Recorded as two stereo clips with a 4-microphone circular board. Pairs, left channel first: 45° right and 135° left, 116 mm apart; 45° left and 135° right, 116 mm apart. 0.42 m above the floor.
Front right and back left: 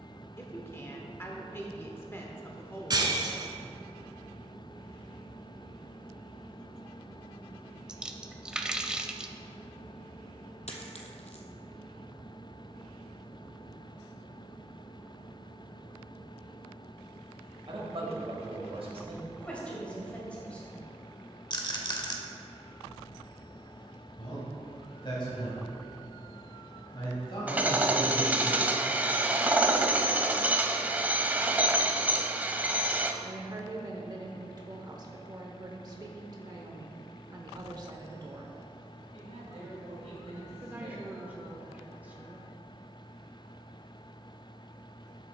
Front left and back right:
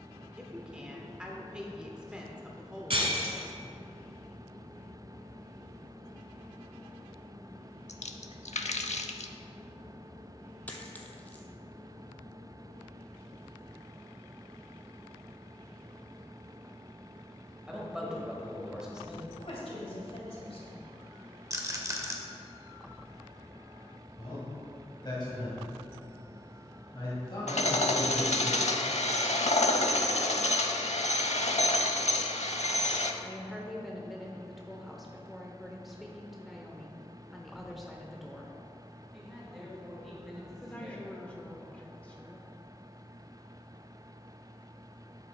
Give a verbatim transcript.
If you can, I will pay the expense of the whole. I thought it was just. I had hardly been admitted to the tool house before I heard him speaking to Naomi on the other side of the door. The night orders are a little gas, sir.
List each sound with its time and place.
0.4 s a woman speaking: 65° right, 0.9 m
2.9 s breaking glass: 170° right, 1.0 m
7.9 s a splash: 55° left, 0.6 m
10.7 s a dropped coin: 30° right, 1.2 m
17.7 s a man speaking: 140° left, 2 m
19.2 s a woman speaking: 35° left, 2 m
21.5 s a rattle: 80° right, 1.0 m
24.2 s a man speaking: straight ahead, 1.9 m
27.5 s hammering: 60° left, 0.6 m
33.2 s a woman speaking: 135° left, 0.9 m
39.1 s a man speaking: 135° left, 3.5 m
40.6 s a woman speaking: 95° left, 0.9 m